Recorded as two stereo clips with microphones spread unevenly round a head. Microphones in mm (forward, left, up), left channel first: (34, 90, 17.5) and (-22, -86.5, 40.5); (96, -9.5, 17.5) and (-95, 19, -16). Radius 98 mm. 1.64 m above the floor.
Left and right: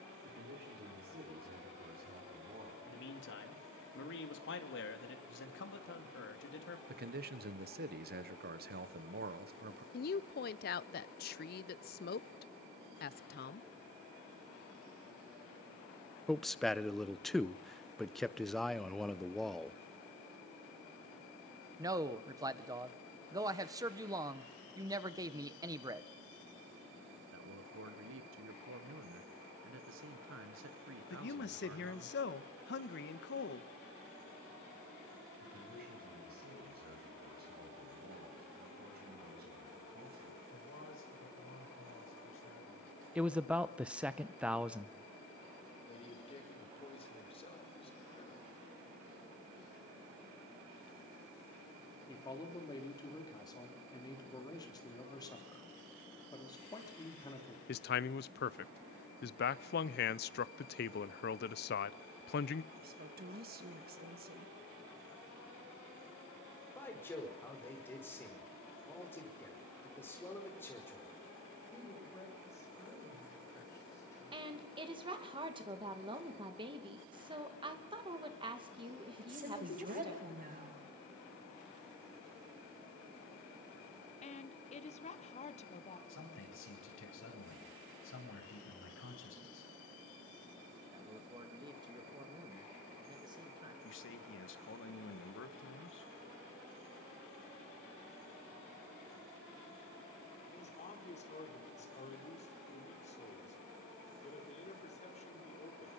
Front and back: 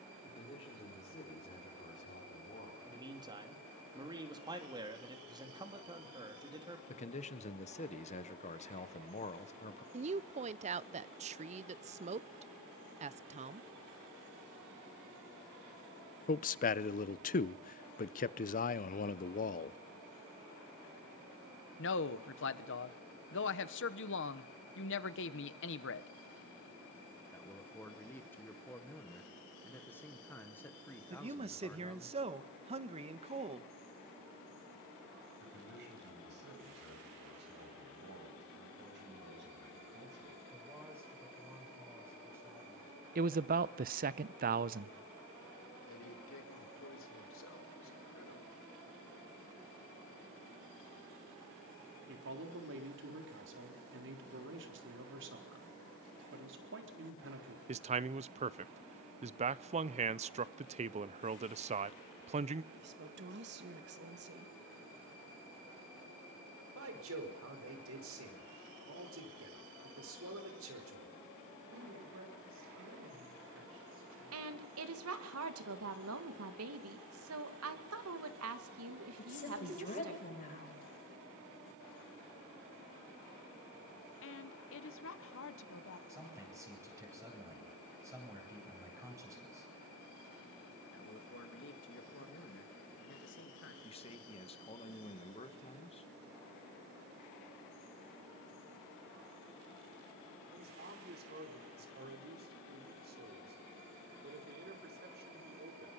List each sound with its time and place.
0.2 s a man speaking: 70° right, 5 m; by 2.8 s 60° right, 5.5 m
2.9 s a man speaking: 100° left, 3 m
6.9 s a man speaking: 65° right, 1.3 m
9.9 s a woman speaking: 115° left, 0.6 m
16.3 s a man speaking: 20° right, 0.6 m
21.8 s a man speaking: 35° right, 1.2 m
27.3 s a man speaking: 85° right, 1.2 m
31.1 s a man speaking: 110° left, 1.3 m
35.4 s a man speaking: 150° right, 9.5 m
40.5 s a man speaking: 90° left, 8 m
43.1 s a man speaking: 175° right, 0.6 m
45.9 s a man speaking: 10° left, 4.5 m
52.1 s a man speaking: 145° left, 4 m
57.7 s a man speaking: 110° left, 0.6 m
62.7 s a woman speaking: 150° right, 2 m
66.8 s a man speaking: 155° left, 5 m
71.7 s a woman speaking: 150° left, 8 m
74.3 s a woman speaking: 175° right, 2.5 m
79.2 s a woman speaking: 60° right, 8.5 m
84.2 s a woman speaking: 15° left, 1.5 m
86.1 s a man speaking: 95° left, 9.5 m
90.9 s a man speaking: 40° right, 2.5 m
93.8 s a man speaking: 55° left, 2 m
100.5 s a man speaking: 130° left, 4.5 m